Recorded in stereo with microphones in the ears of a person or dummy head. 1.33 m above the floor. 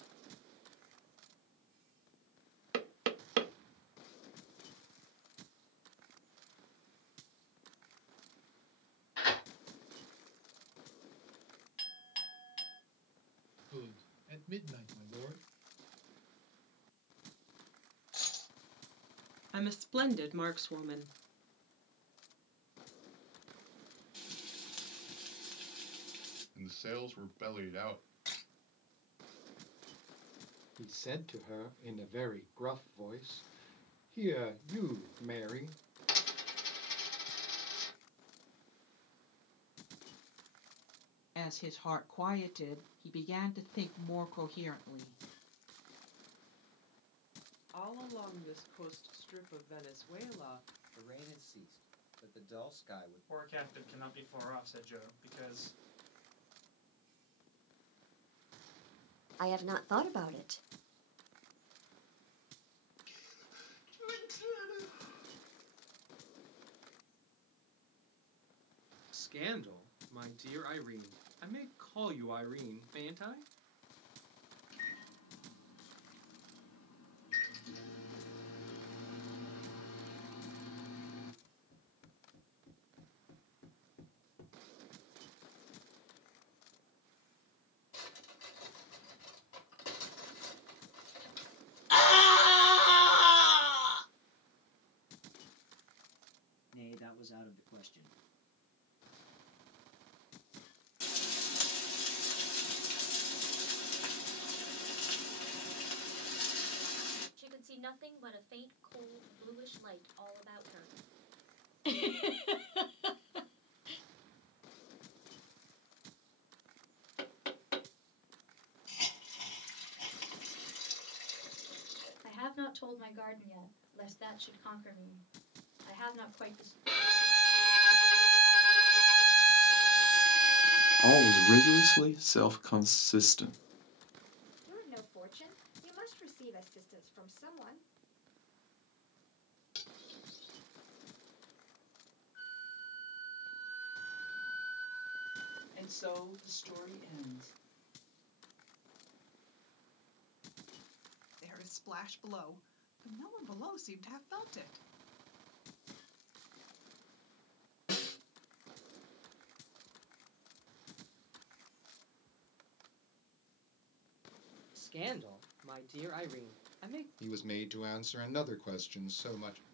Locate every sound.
2.7 s knocking: 75° right (ahead or behind), 0.5 m
9.2 s tearing paper: 60° left (ahead or behind), 2.5 m
11.8 s a clink: 30° left (ahead or behind), 1.3 m
13.7 s a man speaking: 40° right (ahead or behind), 1.1 m
18.1 s a dropped coin: 40° left (ahead or behind), 1.6 m
19.5 s a woman speaking: 55° right (ahead or behind), 0.7 m
24.1 s frying: centre (ahead or behind), 0.9 m
26.6 s a man speaking: 50° right (ahead or behind), 1.0 m
28.2 s a camera shutter: 50° left (ahead or behind), 1.9 m
30.8 s a man speaking: 5° left (ahead or behind), 0.6 m
36.1 s a dropped coin: 65° left (ahead or behind), 1.5 m
41.4 s a woman speaking: 75° left (ahead or behind), 0.5 m
47.7 s a woman speaking: 35° left (ahead or behind), 0.7 m
51.0 s a man speaking: 15° left (ahead or behind), 0.9 m
53.3 s a man speaking: 85° left, 2.0 m
59.4 s a woman speaking: 80° right, 0.6 m
63.1 s a sneeze: 75° left (ahead or behind), 1.4 m
69.1 s a man speaking: 70° right (ahead or behind), 0.8 m
74.7 s a microwave: 90° left, 0.8 m
81.4 s tapping: 75° left (ahead or behind), 1.7 m
87.9 s a drawer: 75° left (ahead or behind), 1.9 m
91.9 s a scream: 60° left (ahead or behind), 0.9 m
96.7 s a man speaking: 75° left (ahead or behind), 1.3 m
101.0 s frying: 65° left (ahead or behind), 1.4 m
107.4 s a woman speaking: 70° right (ahead or behind), 0.9 m
111.8 s a giggle: 30° left (ahead or behind), 0.5 m
117.2 s knocking: 50° left (ahead or behind), 2 m
118.9 s a hiss: 60° left (ahead or behind), 1.9 m
122.2 s a woman speaking: 55° left (ahead or behind), 1.6 m
126.9 s a violin: centre (ahead or behind), 0.5 m
131.0 s a man speaking: 85° left, 0.8 m
134.7 s a woman speaking: 45° left (ahead or behind), 1.5 m
139.8 s cutlery clinking: 60° left (ahead or behind), 0.9 m
142.3 s a flute: 55° left (ahead or behind), 0.9 m
145.7 s a woman speaking: 50° left (ahead or behind), 1.6 m
151.4 s a woman speaking: 80° left, 0.7 m
157.9 s a snare drum: 75° left (ahead or behind), 1.3 m
164.8 s a man speaking: 25° right (ahead or behind), 0.5 m
167.2 s a man speaking: 45° left (ahead or behind), 0.8 m